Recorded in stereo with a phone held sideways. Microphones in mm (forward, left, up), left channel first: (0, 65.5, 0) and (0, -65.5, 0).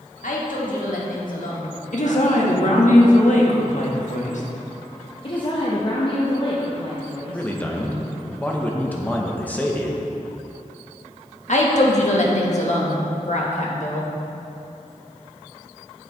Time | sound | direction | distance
0.2 | a woman speaking | 75° left (ahead or behind) | 1.7 m
1.9 | a woman speaking | 65° left (ahead or behind) | 1.4 m
5.2 | a woman speaking | 40° left (ahead or behind) | 0.9 m
7.3 | a man speaking | 10° left (ahead or behind) | 0.9 m
11.5 | a woman speaking | 60° left (ahead or behind) | 1.3 m